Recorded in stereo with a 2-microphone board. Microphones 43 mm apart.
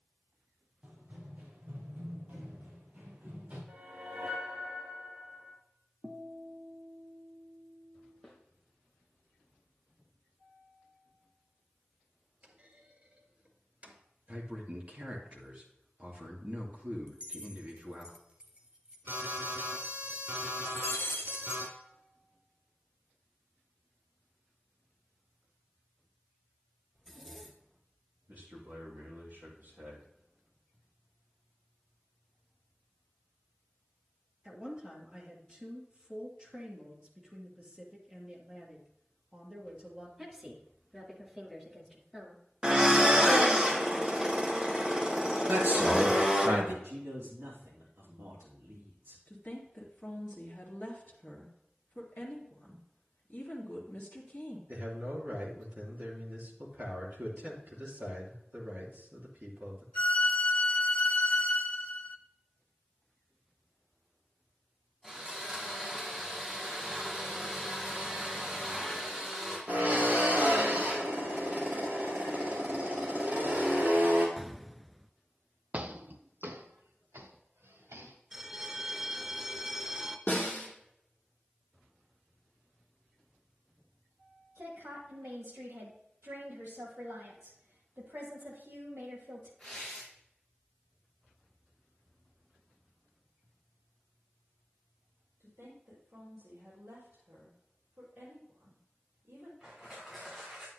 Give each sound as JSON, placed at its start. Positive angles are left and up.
{"t": 0.8, "sound": "running footsteps", "side_deg": -25, "distance_m": 3.5}
{"t": 3.7, "sound": "a whoosh", "side_deg": -35, "distance_m": 3.0}
{"t": 6.0, "sound": "a guitar", "side_deg": -35, "distance_m": 2.0}
{"t": 8.2, "sound": "a snare drum", "side_deg": 5, "distance_m": 2.5}
{"t": 12.4, "sound": "a clunk", "side_deg": -35, "distance_m": 2.0}
{"t": 14.3, "sound": "a man speaking", "side_deg": -35, "distance_m": 2.0}
{"t": 17.1, "sound": "keys jangling", "side_deg": -30, "distance_m": 1.2}
{"t": 19.1, "sound": "an alarm", "side_deg": -60, "distance_m": 4.0}
{"t": 20.6, "sound": "breaking glass", "side_deg": 55, "distance_m": 0.9}
{"t": 26.9, "sound": "a zipper", "side_deg": 5, "distance_m": 1.5}
{"t": 28.3, "sound": "a man speaking", "side_deg": -45, "distance_m": 3.5}
{"t": 34.5, "sound": "a woman speaking", "side_deg": -25, "distance_m": 2.5}
{"t": 40.2, "sound": "a woman speaking", "side_deg": -10, "distance_m": 2.0}
{"t": 42.6, "sound": "a drill", "side_deg": -25, "distance_m": 1.6}
{"t": 45.5, "sound": "a man speaking", "side_deg": -50, "distance_m": 3.0}
{"t": 46.8, "sound": "a man speaking", "side_deg": -60, "distance_m": 4.5}
{"t": 49.3, "sound": "a woman speaking", "side_deg": 40, "distance_m": 1.8}
{"t": 54.7, "sound": "a man speaking", "side_deg": -45, "distance_m": 2.5}
{"t": 60.0, "sound": "a violin", "side_deg": 35, "distance_m": 0.8}
{"t": 65.0, "sound": "sawing", "side_deg": -15, "distance_m": 3.5}
{"t": 69.7, "sound": "a drill", "side_deg": -45, "distance_m": 3.0}
{"t": 74.4, "sound": "an explosion", "side_deg": -5, "distance_m": 0.6}
{"t": 75.7, "sound": "footsteps", "side_deg": -30, "distance_m": 0.6}
{"t": 78.3, "sound": "a bell", "side_deg": -15, "distance_m": 0.6}
{"t": 80.3, "sound": "a snare drum", "side_deg": 45, "distance_m": 2.5}
{"t": 84.6, "sound": "a woman speaking", "side_deg": -55, "distance_m": 3.0}
{"t": 89.6, "sound": "tearing paper", "side_deg": 15, "distance_m": 4.0}
{"t": 95.4, "sound": "a woman speaking", "side_deg": -60, "distance_m": 4.5}
{"t": 99.6, "sound": "crushing", "side_deg": -15, "distance_m": 3.0}